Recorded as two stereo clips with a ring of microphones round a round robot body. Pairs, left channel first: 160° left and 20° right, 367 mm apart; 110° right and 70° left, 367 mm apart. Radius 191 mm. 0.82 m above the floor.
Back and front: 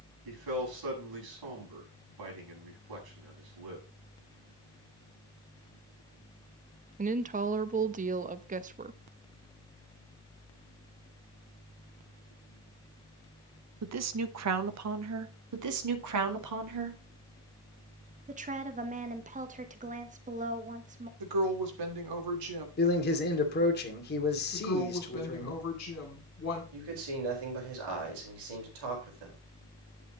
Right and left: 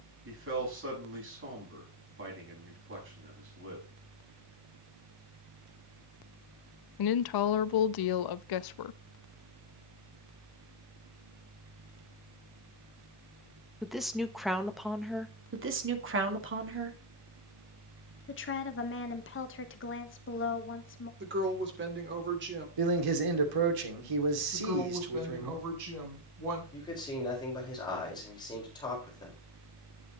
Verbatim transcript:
He fell suddenly somber, biting an inflection at his lip. An intolerable deal of guesswork. With this new crown upon her, with this new crown upon her, the tread of a man impelled her to glance below once more. The girl was bending over Jim. Feeling his end approaching, he was the seized. The girl was bending over Jim. One. You could see nothing but his eyes, and he seemed to talk with them.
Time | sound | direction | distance
0.2 | a man speaking | 10° left | 6 m
7.0 | a woman speaking | 90° right | 0.6 m
13.8 | a woman speaking | 20° right | 1.1 m
15.5 | a woman speaking | 15° left | 1.8 m
18.3 | a woman speaking | 80° right | 1.2 m
21.2 | a woman speaking | 5° left | 2.5 m
22.8 | a man speaking | 95° left | 2.5 m
24.5 | a woman speaking | 105° left | 3.5 m
26.7 | a man speaking | 35° right | 4.5 m